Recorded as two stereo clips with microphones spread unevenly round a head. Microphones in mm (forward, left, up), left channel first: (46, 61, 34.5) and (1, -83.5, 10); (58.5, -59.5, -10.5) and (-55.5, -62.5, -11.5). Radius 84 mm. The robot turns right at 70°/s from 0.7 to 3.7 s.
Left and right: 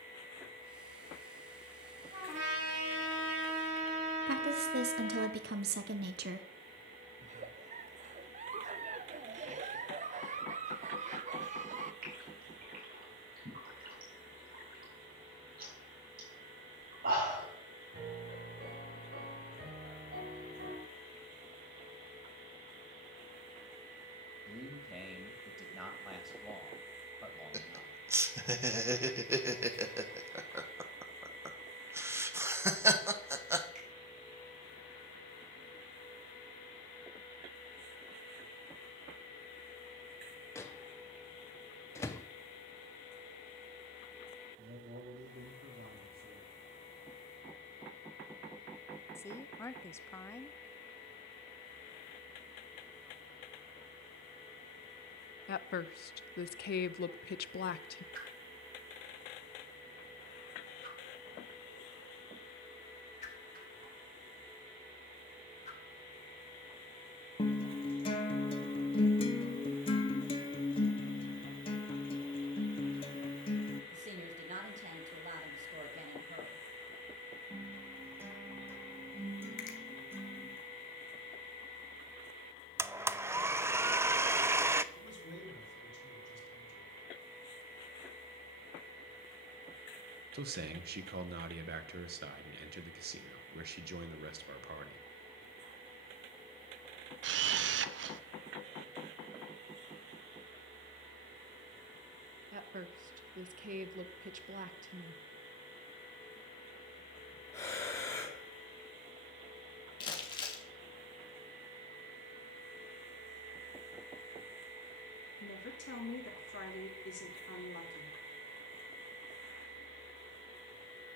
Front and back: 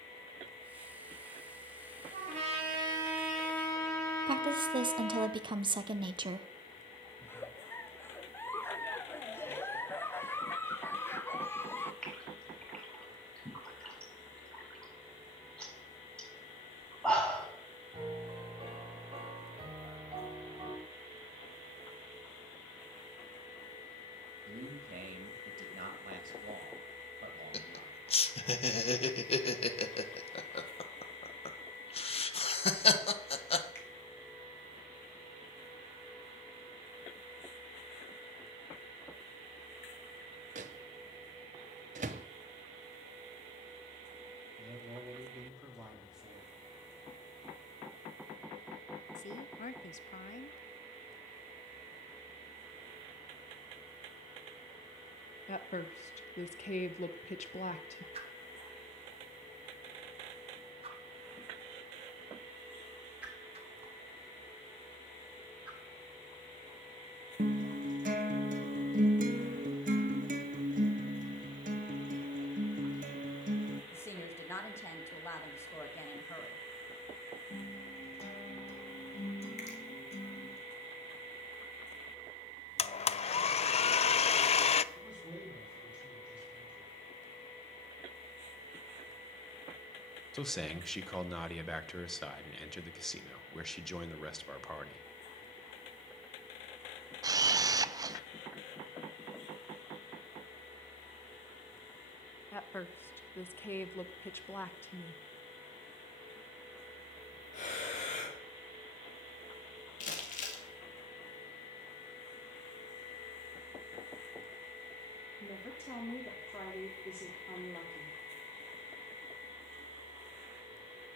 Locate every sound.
2.1 s a trumpet: straight behind, 5.5 m; by 5.3 s 65° right, 5.5 m
4.3 s a woman speaking: 130° right, 1.0 m
7.2 s a giggle: 70° right, 0.6 m
12.0 s a gasp: 80° right, 7.5 m
17.9 s a piano: 135° right, 4.5 m
24.5 s a man speaking: 165° left, 1.9 m
27.5 s laughter: 35° right, 1.3 m
33.8 s a finger snap: 65° right, 4.5 m
40.5 s a microwave: 145° left, 0.7 m
44.6 s a man speaking: 95° right, 4 m
49.1 s a woman speaking: 5° right, 0.7 m
55.5 s a woman speaking: 50° left, 0.5 m
58.1 s a whoosh: 145° right, 1.6 m
63.2 s a whoosh: 100° left, 1.5 m
67.4 s a guitar: 135° left, 1.0 m
73.9 s a woman speaking: 65° right, 2 m
77.5 s a guitar: 30° right, 2.5 m
79.6 s a finger snap: 40° left, 2.0 m
82.8 s a blender: 30° right, 0.5 m
84.9 s a man speaking: 100° left, 3.5 m
90.3 s a man speaking: 85° right, 1.1 m
97.2 s a camera shutter: 120° right, 0.6 m
102.5 s a woman speaking: 70° right, 1.0 m
107.5 s breathing: straight ahead, 2.5 m
110.0 s crumpling: 10° left, 2.5 m
115.4 s a woman speaking: 75° left, 2.5 m